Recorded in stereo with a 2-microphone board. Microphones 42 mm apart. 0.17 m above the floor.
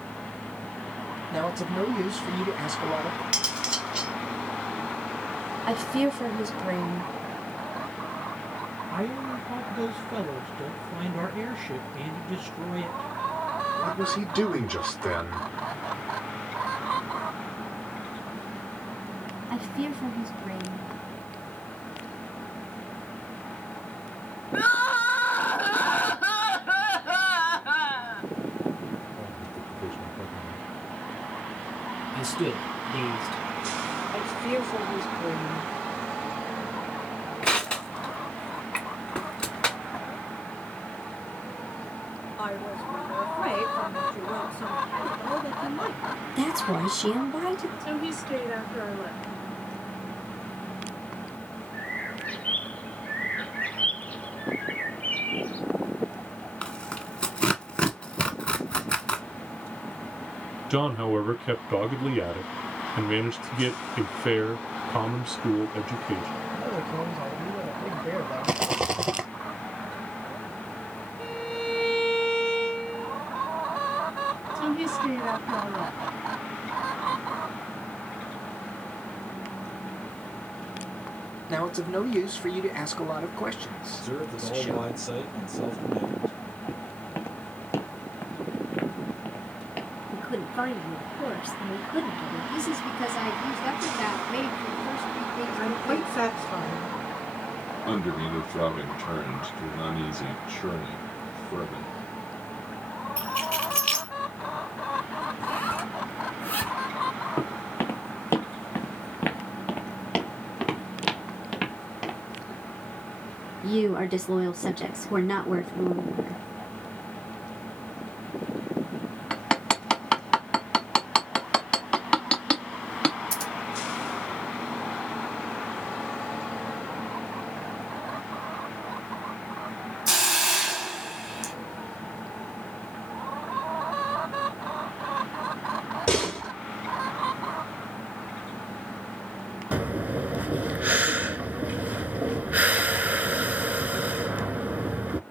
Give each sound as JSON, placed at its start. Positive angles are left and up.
{"t": 1.3, "sound": "a man speaking", "side_deg": -15, "distance_m": 1.2}
{"t": 3.3, "sound": "cutlery clinking", "side_deg": -20, "distance_m": 0.7}
{"t": 5.7, "sound": "a woman speaking", "side_deg": -10, "distance_m": 1.0}
{"t": 8.9, "sound": "a man speaking", "side_deg": -15, "distance_m": 2.0}
{"t": 13.8, "sound": "a man speaking", "side_deg": 20, "distance_m": 2.5}
{"t": 19.5, "sound": "a woman speaking", "side_deg": -25, "distance_m": 1.1}
{"t": 24.5, "sound": "crying", "side_deg": 40, "distance_m": 0.5}
{"t": 29.2, "sound": "a man speaking", "side_deg": 15, "distance_m": 2.5}
{"t": 32.1, "sound": "a man speaking", "side_deg": 0, "distance_m": 2.0}
{"t": 34.1, "sound": "a woman speaking", "side_deg": 10, "distance_m": 3.0}
{"t": 37.4, "sound": "crushing", "side_deg": 25, "distance_m": 1.7}
{"t": 42.4, "sound": "a woman speaking", "side_deg": 30, "distance_m": 1.6}
{"t": 46.4, "sound": "a woman speaking", "side_deg": -5, "distance_m": 1.2}
{"t": 47.8, "sound": "a woman speaking", "side_deg": 10, "distance_m": 1.9}
{"t": 51.7, "sound": "a bird", "side_deg": 35, "distance_m": 0.9}
{"t": 56.6, "sound": "tearing paper", "side_deg": 25, "distance_m": 1.0}
{"t": 60.7, "sound": "a man speaking", "side_deg": -15, "distance_m": 1.1}
{"t": 66.5, "sound": "a man speaking", "side_deg": -10, "distance_m": 2.5}
{"t": 68.4, "sound": "a rattle", "side_deg": -20, "distance_m": 0.8}
{"t": 71.2, "sound": "a violin", "side_deg": 20, "distance_m": 1.5}
{"t": 74.5, "sound": "a woman speaking", "side_deg": -20, "distance_m": 1.4}
{"t": 81.5, "sound": "a man speaking", "side_deg": 25, "distance_m": 1.0}
{"t": 84.0, "sound": "a man speaking", "side_deg": 15, "distance_m": 1.8}
{"t": 86.7, "sound": "footsteps", "side_deg": 35, "distance_m": 0.7}
{"t": 90.1, "sound": "a woman speaking", "side_deg": 30, "distance_m": 2.5}
{"t": 92.5, "sound": "a woman speaking", "side_deg": 20, "distance_m": 1.7}
{"t": 95.5, "sound": "a woman speaking", "side_deg": 30, "distance_m": 2.0}
{"t": 97.9, "sound": "a man speaking", "side_deg": 30, "distance_m": 2.5}
{"t": 103.2, "sound": "keys jangling", "side_deg": 25, "distance_m": 3.0}
{"t": 105.4, "sound": "a zipper", "side_deg": 45, "distance_m": 1.9}
{"t": 107.4, "sound": "footsteps", "side_deg": 70, "distance_m": 1.1}
{"t": 113.6, "sound": "a woman speaking", "side_deg": 20, "distance_m": 1.2}
{"t": 119.3, "sound": "hammering", "side_deg": 20, "distance_m": 0.6}
{"t": 123.3, "sound": "scissors", "side_deg": 10, "distance_m": 2.5}
{"t": 130.1, "sound": "a hiss", "side_deg": -10, "distance_m": 1.6}
{"t": 136.1, "sound": "a door slam", "side_deg": 20, "distance_m": 2.5}
{"t": 139.7, "sound": "breathing", "side_deg": -40, "distance_m": 0.6}